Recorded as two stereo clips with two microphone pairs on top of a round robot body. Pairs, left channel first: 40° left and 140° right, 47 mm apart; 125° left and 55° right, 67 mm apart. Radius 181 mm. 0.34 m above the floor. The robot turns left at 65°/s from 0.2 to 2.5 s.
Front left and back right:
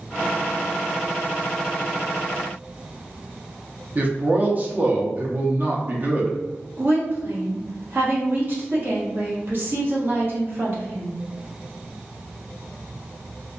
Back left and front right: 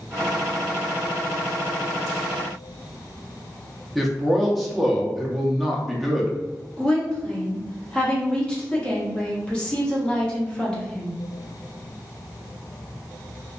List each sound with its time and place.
4.0 s a man speaking: 130° right, 0.9 m
6.8 s a woman speaking: 155° right, 1.3 m